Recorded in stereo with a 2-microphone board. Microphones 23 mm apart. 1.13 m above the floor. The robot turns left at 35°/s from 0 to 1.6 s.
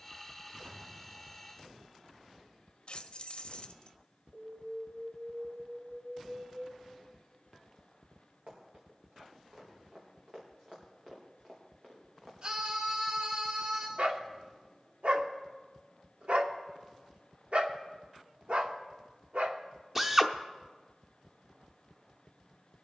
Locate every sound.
0.6 s an explosion: 60° right (ahead or behind), 3 m; by 1.7 s 80° right, 3 m
2.9 s keys jangling: 45° left (ahead or behind), 0.5 m
4.3 s an alarm: 40° right (ahead or behind), 4 m
8.5 s running footsteps: 55° right (ahead or behind), 5.5 m; by 12.3 s 25° right (ahead or behind), 4.5 m
12.4 s a scream: 55° right (ahead or behind), 3.5 m
14.0 s a dog barking: 55° right (ahead or behind), 1.1 m
19.9 s a drill: 20° right (ahead or behind), 0.8 m